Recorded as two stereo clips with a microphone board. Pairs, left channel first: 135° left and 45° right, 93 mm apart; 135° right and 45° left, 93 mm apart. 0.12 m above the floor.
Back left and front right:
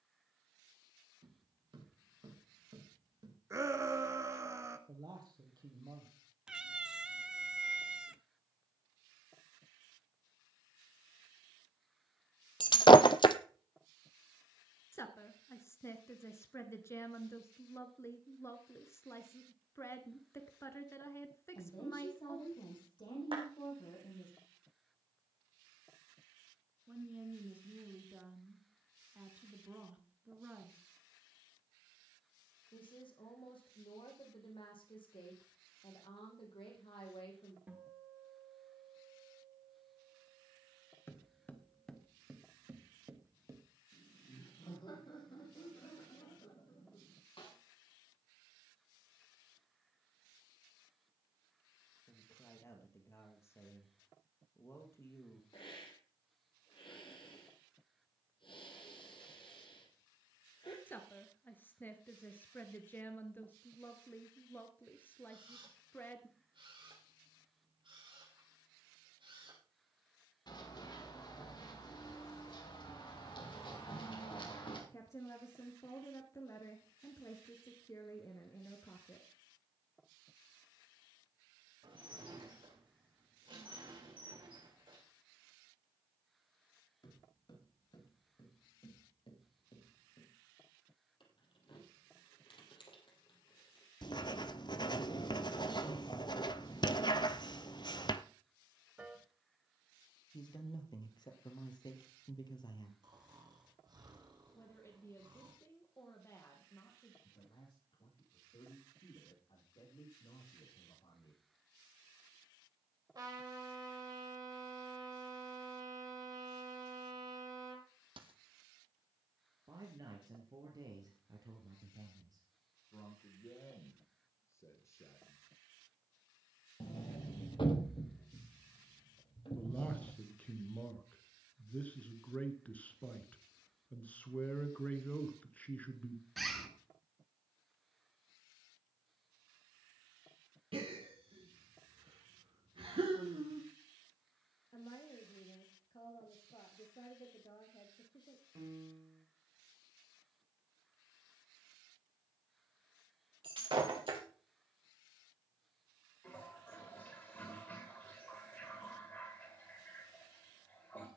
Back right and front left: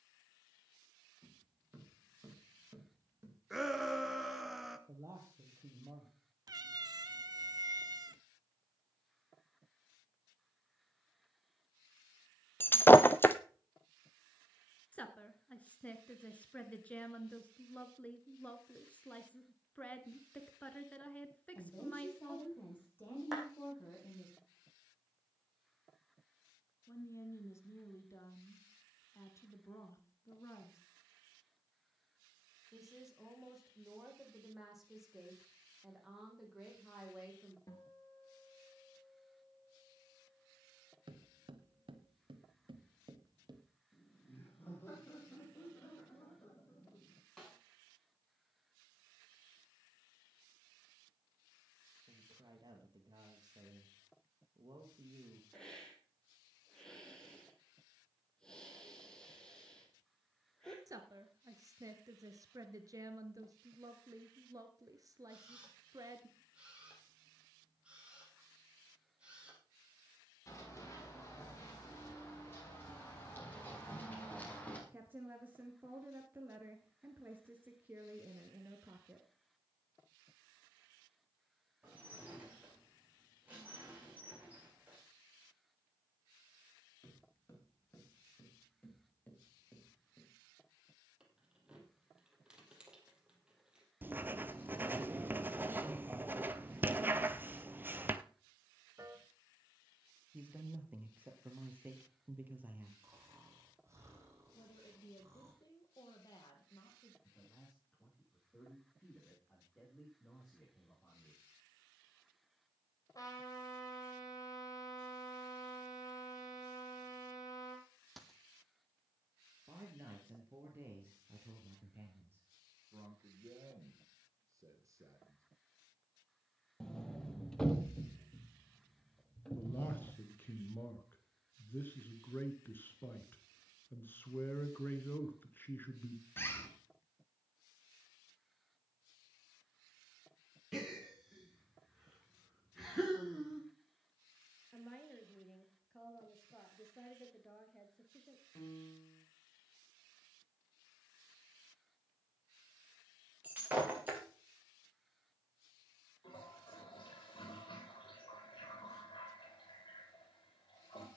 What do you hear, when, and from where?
1.2 s footsteps: 25° right, 6 m; by 3.3 s 15° right, 5 m
3.5 s a shout: 40° right, 1.2 m
4.9 s a man speaking: 10° right, 3.5 m
6.5 s a cat meowing: 35° left, 0.5 m
12.6 s breaking glass: 160° left, 0.6 m
14.9 s a woman speaking: 165° left, 1.4 m
21.6 s a woman speaking: 160° left, 7 m
23.3 s a clap: 40° right, 5 m
26.9 s a woman speaking: 105° right, 1.9 m
32.7 s a woman speaking: 135° left, 5 m
37.7 s a guitar: 110° right, 2.5 m
41.1 s footsteps: 70° left, 1.8 m; by 43.6 s 10° left, 2.0 m
43.9 s laughter: 160° left, 4 m
47.4 s a snare drum: 140° left, 6 m
52.1 s a man speaking: 80° left, 2.5 m
55.5 s a hiss: 145° left, 3 m
60.9 s a woman speaking: 75° left, 1.6 m
65.3 s a camera shutter: 30° right, 5.5 m
70.5 s running footsteps: 170° left, 7.5 m; by 74.8 s 155° left, 5 m
74.9 s a woman speaking: 105° left, 1.6 m
81.8 s dishes clattering: 25° right, 5 m
87.0 s footsteps: 170° left, 7 m; by 90.3 s 145° left, 5.5 m
91.2 s keys jangling: 125° left, 3 m
94.0 s writing: 110° left, 0.7 m
99.0 s a piano: 25° left, 0.8 m
100.3 s a man speaking: 115° left, 2.5 m
103.0 s snoring: 10° right, 3.5 m
104.5 s a woman speaking: 170° right, 4 m
107.2 s a man speaking: 140° left, 8 m
113.2 s a trumpet: 85° right, 4 m
118.2 s a dropped coin: 45° right, 1.3 m
119.7 s a man speaking: 10° right, 2.5 m
122.9 s a man speaking: 90° left, 2.5 m
126.8 s a sliding door: 145° left, 1.4 m
129.6 s a man speaking: 170° right, 1.7 m
136.4 s a bird: 140° right, 1.7 m
140.7 s a gasp: 40° right, 4 m
144.7 s a woman speaking: 145° left, 2.5 m
148.6 s a piano: 85° right, 1.9 m
153.4 s breaking glass: 25° right, 4.5 m
156.2 s a toilet flushing: 155° right, 4 m